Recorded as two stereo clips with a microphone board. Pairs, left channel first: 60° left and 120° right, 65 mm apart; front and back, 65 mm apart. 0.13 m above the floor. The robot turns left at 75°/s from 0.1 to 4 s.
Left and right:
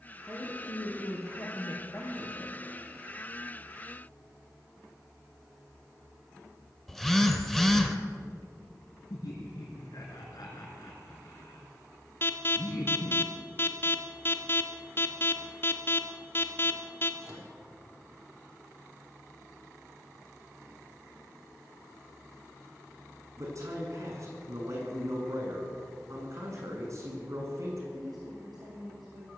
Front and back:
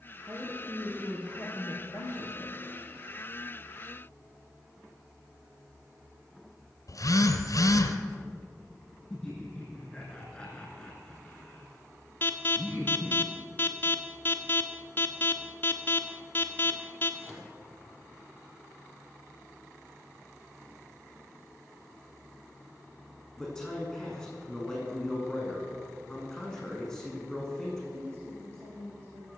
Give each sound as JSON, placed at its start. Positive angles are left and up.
{"t": 0.2, "sound": "a woman speaking", "azimuth_deg": 145, "distance_m": 3.5}
{"t": 6.9, "sound": "a phone buzzing", "azimuth_deg": -30, "distance_m": 1.2}
{"t": 9.1, "sound": "laughter", "azimuth_deg": 80, "distance_m": 5.5}
{"t": 12.2, "sound": "an alarm", "azimuth_deg": 40, "distance_m": 1.4}
{"t": 17.2, "sound": "a microwave", "azimuth_deg": -95, "distance_m": 4.0}
{"t": 23.4, "sound": "a man speaking", "azimuth_deg": -85, "distance_m": 6.5}
{"t": 27.9, "sound": "a woman speaking", "azimuth_deg": -135, "distance_m": 7.0}